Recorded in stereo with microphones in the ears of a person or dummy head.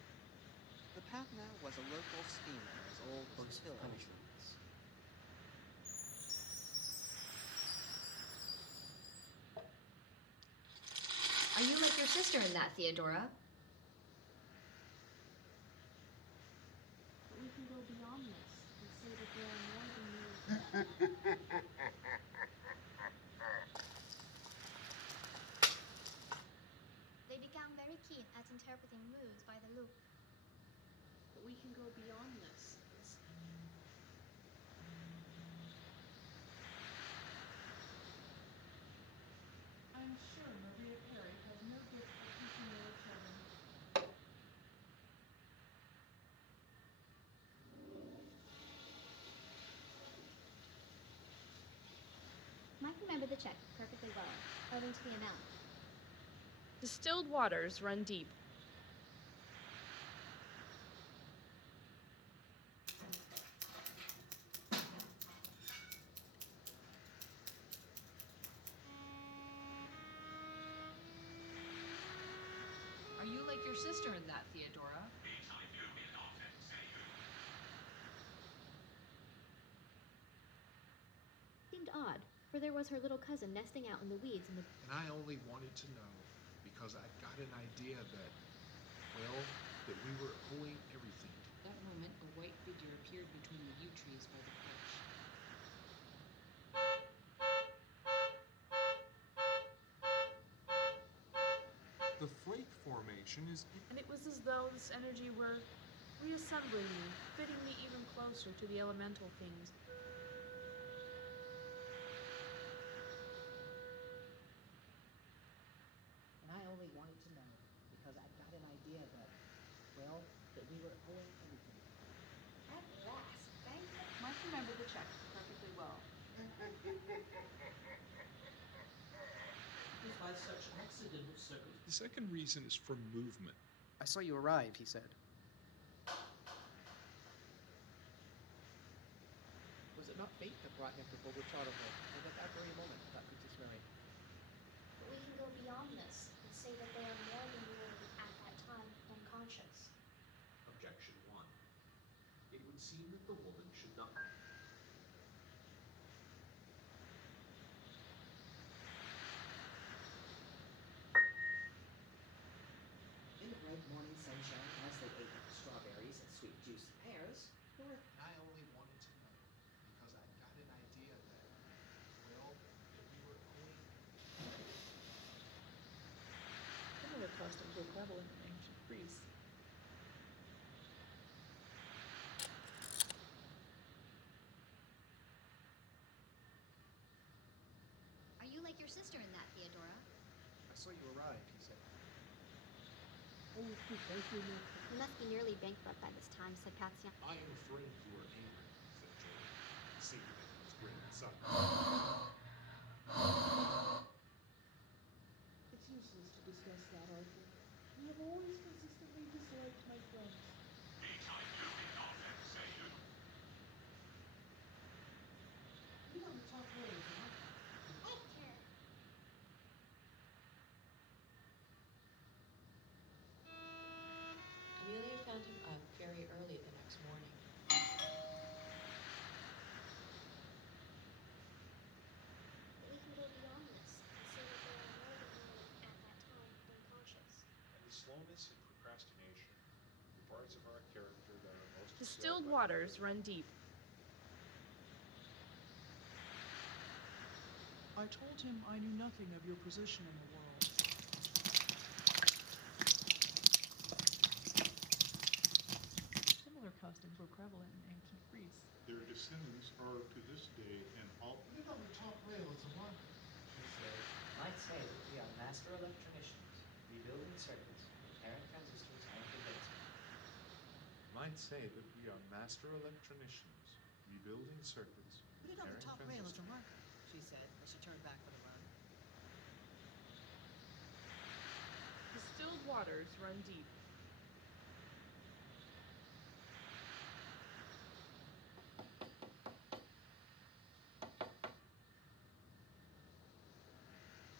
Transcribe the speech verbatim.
The Patna was a local steamer as old as the village. Are you like your sister in that, Theodora? But we can go beyond this and say that there are more than you. They become very keen at interpreting moods by the look. But we can go beyond this. I'm sure Maria Carey has no gift for teaching little children. Mike remembered the check perfectly well, owing to the amount. Distilled waters run deep. Are you like your sister in that, Theodora? Seemed odd, for there was her little cousin nesting out in the weeds in the... And I only wanted to know because I got an idea that, well, that we were owing everything. That moment, a white figure appeared between the yew trees by the porch. The flake formation is... And it was as though this energy were reassembling me, fitting me even closer to the elemental things. And I only wanted to know, because I got an idea that, well, that we were owing everything. At last, thank you. Mike remembered the check perfectly well. By such accidental circumstances. The second reason is for movement. I saw you arrive, he said. Was it not fate that brought him to Bogocharovo, and at that very moment, that Princess Mary? But we can go beyond this and say that they are more than we were at that time unconscious. Objection one. It would seem that the woman should not... morning sunshine as they ate strawberries and sweet juice pears. Or I only wanted to know because I got an idea that, well, that we were owing. Similar customs were prevalent in ancient Greece. Are you like your sister in that, Theodora? I saw you arrive, he said. You must be nearly bankrupt by this time, said Katya. I am afraid you are angry, said George, seeing that his great son. It's useless to discuss that, Arthur. We have always consistently disliked my friends. These I do not say you. You want to talk later, huh? I care. Amelia found him up very early the next morning. We can go beyond this and say that there are more than we were at that time unconscious. And the slowness and procrastination, the parts of our character that are most... Distilled waters run deep. I told him I knew nothing of your position in the world. Customs were prevalent in ancient Greece. Their descendants are to this day an all. Live on the top rail is a wonder, she said. Might say that we are master electronicians, rebuilding circuits, repairing transistors, and condensers. Might say that we are master electronicians, rebuilding circuits. Live on the top rail is a wonder, she said as she turned back for the run. Distilled waters run deep.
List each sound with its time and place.
0.9 s a man speaking: 5° right (ahead or behind), 0.7 m
3.4 s a man speaking: 75° right (ahead or behind), 1.8 m
5.8 s a chime: 40° right (ahead or behind), 9.5 m
9.6 s crumpling: 30° right (ahead or behind), 2 m
11.6 s a woman speaking: 85° right, 2.5 m
17.3 s a woman speaking: 10° right (ahead or behind), 2.5 m
20.5 s laughter: 65° left (ahead or behind), 0.9 m
23.8 s frying: 20° right (ahead or behind), 2 m
27.3 s a woman speaking: 80° right, 1.9 m
31.4 s a woman speaking: 15° right (ahead or behind), 3 m
33.3 s a phone buzzing: 15° right (ahead or behind), 3.5 m
39.9 s a woman speaking: 90° right, 6 m
44.0 s hammering: 65° right (ahead or behind), 1.2 m
47.5 s a toilet flushing: 30° right (ahead or behind), 2 m
52.8 s a woman speaking: 45° right (ahead or behind), 1.9 m
56.8 s a woman speaking: 5° left (ahead or behind), 0.5 m
62.9 s scissors: 80° right, 3 m
68.8 s a violin: 45° right (ahead or behind), 2.5 m
73.2 s a woman speaking: 80° right, 2 m
75.2 s whispering: 60° right (ahead or behind), 3.5 m
81.7 s a woman speaking: 40° left (ahead or behind), 0.7 m
84.8 s a man speaking: 5° right (ahead or behind), 1.9 m
91.6 s a woman speaking: 35° right (ahead or behind), 2.5 m
96.7 s an alarm: 40° right (ahead or behind), 8.5 m
102.2 s a man speaking: 65° left (ahead or behind), 1.2 m
103.9 s a woman speaking: 70° right (ahead or behind), 1.1 m
109.9 s a flute: 50° right (ahead or behind), 0.8 m
116.4 s a man speaking: 35° right (ahead or behind), 1.0 m
122.7 s a woman speaking: 60° right (ahead or behind), 5 m
124.2 s a woman speaking: 20° right (ahead or behind), 3 m
126.3 s laughter: 55° right (ahead or behind), 4.5 m
129.9 s a man speaking: 55° right (ahead or behind), 8.5 m
131.9 s a man speaking: 45° right (ahead or behind), 0.9 m
134.0 s a man speaking: 75° left (ahead or behind), 0.6 m
136.1 s a clap: 35° right (ahead or behind), 5.5 m
140.0 s a man speaking: 40° right (ahead or behind), 1.4 m
145.0 s a woman speaking: 60° right (ahead or behind), 6.5 m
150.7 s a man speaking: 85° right, 4 m
154.2 s a piano: 85° right, 6.5 m
161.1 s a piano: 10° right (ahead or behind), 1.3 m
163.4 s a man speaking: 50° right (ahead or behind), 4 m
168.1 s a man speaking: 75° right (ahead or behind), 7 m
174.2 s a splash: 30° right (ahead or behind), 9.5 m
177.0 s a woman speaking: 35° right (ahead or behind), 1.7 m
182.4 s a camera shutter: 25° left (ahead or behind), 1.1 m
188.4 s a woman speaking: 75° right (ahead or behind), 2.0 m
190.7 s a man speaking: 85° right, 3 m
193.5 s a man speaking: 45° right (ahead or behind), 1.5 m
194.9 s a woman speaking: 75° left (ahead or behind), 0.7 m
197.2 s a man speaking: 60° right (ahead or behind), 3.5 m
200.8 s breathing: 70° right (ahead or behind), 3.5 m
205.7 s a woman speaking: 45° right (ahead or behind), 1.9 m
211.0 s whispering: 75° right (ahead or behind), 1.1 m
216.1 s a man speaking: 45° right (ahead or behind), 8.5 m
218.0 s a child speaking: 55° right (ahead or behind), 3 m
223.4 s a violin: 40° right (ahead or behind), 2.5 m
224.8 s a woman speaking: 55° right (ahead or behind), 3 m
227.6 s a doorbell: 50° left (ahead or behind), 1.6 m
232.8 s a woman speaking: 50° right (ahead or behind), 5 m
237.7 s a man speaking: 85° right, 4 m
242.0 s a woman speaking: 65° right (ahead or behind), 0.7 m
248.0 s a woman speaking: 60° right (ahead or behind), 1.0 m
250.6 s dripping: 45° right (ahead or behind), 0.6 m
256.4 s a woman speaking: 5° left (ahead or behind), 1.5 m
258.9 s a man speaking: 45° right (ahead or behind), 3 m
261.5 s a man speaking: 45° right (ahead or behind), 9.5 m
264.3 s a man speaking: 55° right (ahead or behind), 8 m
271.0 s a man speaking: 70° right (ahead or behind), 1.7 m
275.4 s a man speaking: 80° right, 1.4 m
282.1 s a woman speaking: 55° right (ahead or behind), 1.1 m
288.6 s knocking: 30° right (ahead or behind), 0.8 m